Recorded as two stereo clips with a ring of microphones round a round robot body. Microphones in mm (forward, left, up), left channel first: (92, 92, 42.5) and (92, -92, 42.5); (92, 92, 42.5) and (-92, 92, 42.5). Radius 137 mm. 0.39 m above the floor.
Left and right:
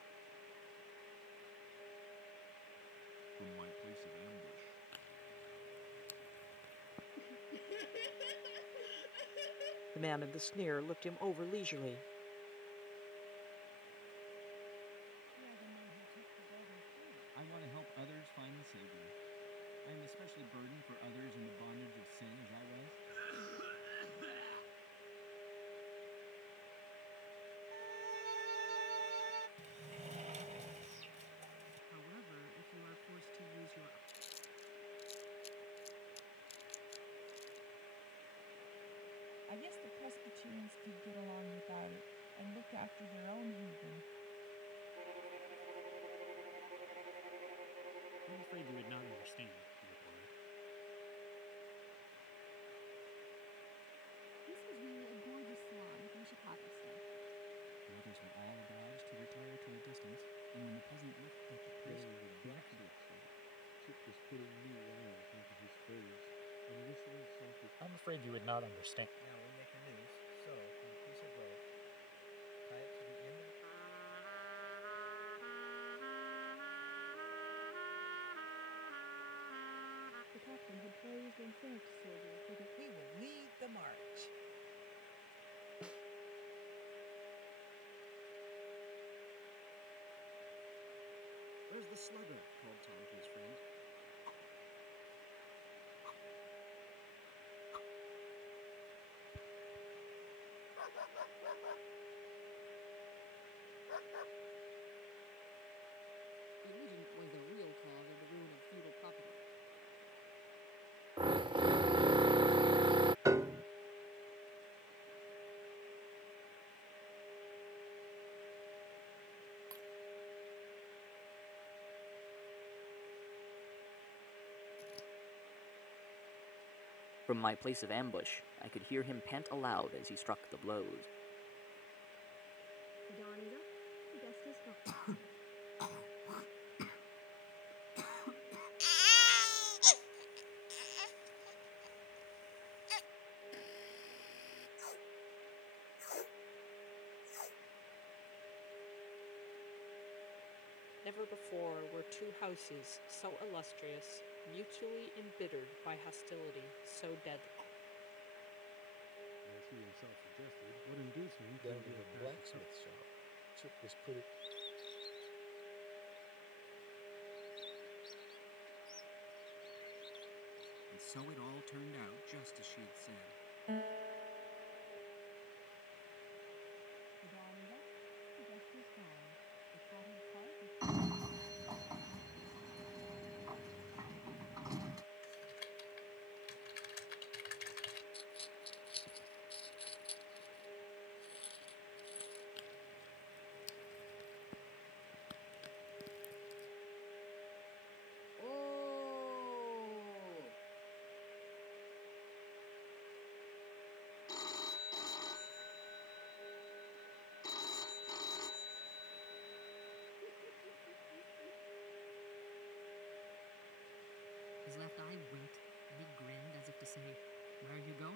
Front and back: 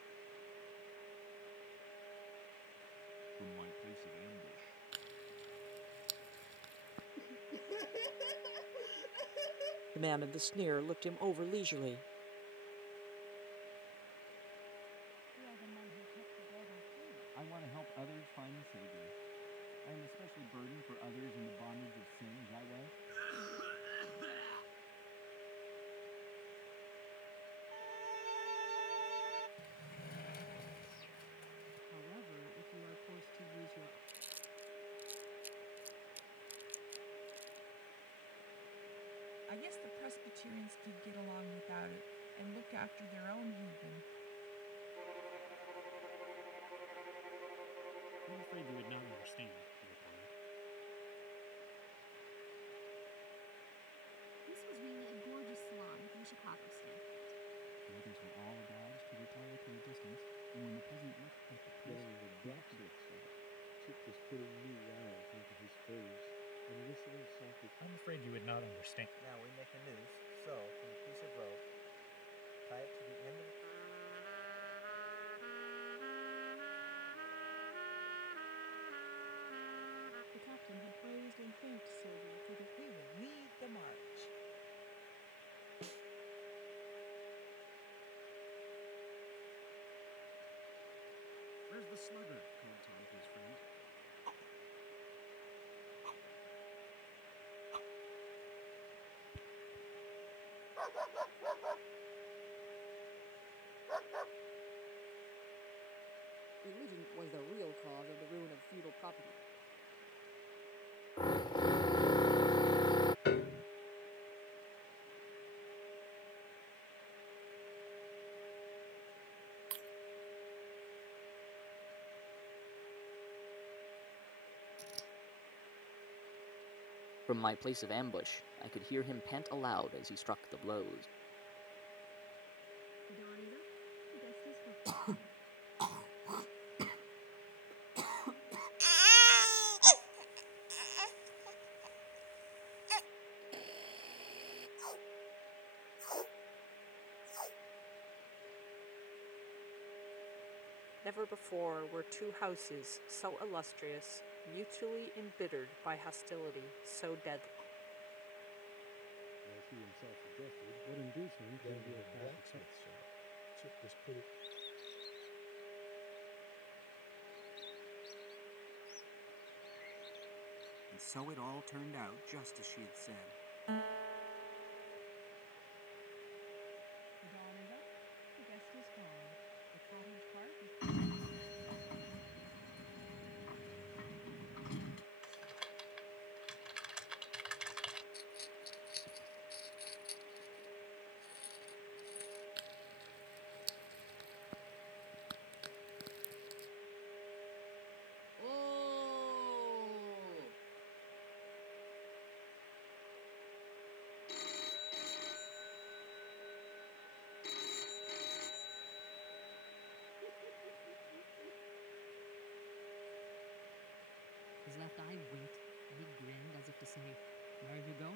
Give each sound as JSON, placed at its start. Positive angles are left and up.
{"t": 3.4, "sound": "a man speaking", "azimuth_deg": -120}
{"t": 4.9, "sound": "tearing paper", "azimuth_deg": 175}
{"t": 7.2, "sound": "laughter", "azimuth_deg": 70}
{"t": 9.9, "sound": "a man speaking", "azimuth_deg": 165}
{"t": 15.4, "sound": "a woman speaking", "azimuth_deg": -90}
{"t": 17.4, "sound": "a man speaking", "azimuth_deg": -100}
{"t": 23.1, "sound": "a cough", "azimuth_deg": -140}
{"t": 27.7, "sound": "a violin", "azimuth_deg": -120}
{"t": 29.6, "sound": "a sliding door", "azimuth_deg": -40}
{"t": 31.9, "sound": "a woman speaking", "azimuth_deg": -110}
{"t": 34.1, "sound": "chewing", "azimuth_deg": 110}
{"t": 39.5, "sound": "a woman speaking", "azimuth_deg": -150}
{"t": 45.0, "sound": "a violin", "azimuth_deg": -100}
{"t": 48.3, "sound": "a man speaking", "azimuth_deg": 45}
{"t": 54.5, "sound": "a woman speaking", "azimuth_deg": -160}
{"t": 57.9, "sound": "a man speaking", "azimuth_deg": -70}
{"t": 61.8, "sound": "a man speaking", "azimuth_deg": 65}
{"t": 67.8, "sound": "a man speaking", "azimuth_deg": -30}
{"t": 69.2, "sound": "a man speaking", "azimuth_deg": 110}
{"t": 73.6, "sound": "a trumpet", "azimuth_deg": -130}
{"t": 80.3, "sound": "a woman speaking", "azimuth_deg": -165}
{"t": 82.8, "sound": "a woman speaking", "azimuth_deg": -55}
{"t": 85.8, "sound": "a snare drum", "azimuth_deg": -170}
{"t": 91.7, "sound": "a man speaking", "azimuth_deg": -40}
{"t": 94.3, "sound": "a whoosh", "azimuth_deg": 130}
{"t": 100.8, "sound": "a dog barking", "azimuth_deg": 90}
{"t": 106.6, "sound": "a man speaking", "azimuth_deg": 105}
{"t": 111.2, "sound": "a drill", "azimuth_deg": -50}
{"t": 113.2, "sound": "a piano", "azimuth_deg": -20}
{"t": 119.7, "sound": "breaking glass", "azimuth_deg": -165}
{"t": 124.8, "sound": "scissors", "azimuth_deg": 160}
{"t": 127.3, "sound": "a man speaking", "azimuth_deg": 30}
{"t": 133.1, "sound": "a woman speaking", "azimuth_deg": 15}
{"t": 134.8, "sound": "throat clearing", "azimuth_deg": 115}
{"t": 138.8, "sound": "a baby crying", "azimuth_deg": 100}
{"t": 143.4, "sound": "a blender", "azimuth_deg": 120}
{"t": 144.8, "sound": "tape being pulled", "azimuth_deg": 65}
{"t": 151.0, "sound": "a woman speaking", "azimuth_deg": 110}
{"t": 157.6, "sound": "a whoosh", "azimuth_deg": -40}
{"t": 159.4, "sound": "a man speaking", "azimuth_deg": -120}
{"t": 161.6, "sound": "a man speaking", "azimuth_deg": -40}
{"t": 164.3, "sound": "a bird", "azimuth_deg": 25}
{"t": 170.9, "sound": "a man speaking", "azimuth_deg": 105}
{"t": 173.7, "sound": "a guitar", "azimuth_deg": -150}
{"t": 177.2, "sound": "a woman speaking", "azimuth_deg": 160}
{"t": 180.8, "sound": "a sliding door", "azimuth_deg": -20}
{"t": 185.2, "sound": "typing on a keyboard", "azimuth_deg": 95}
{"t": 188.1, "sound": "a dropped coin", "azimuth_deg": 30}
{"t": 192.6, "sound": "tearing paper", "azimuth_deg": 155}
{"t": 198.4, "sound": "a shout", "azimuth_deg": 170}
{"t": 204.3, "sound": "a phone ringing", "azimuth_deg": 20}
{"t": 210.2, "sound": "laughter", "azimuth_deg": 155}
{"t": 214.7, "sound": "a man speaking", "azimuth_deg": -115}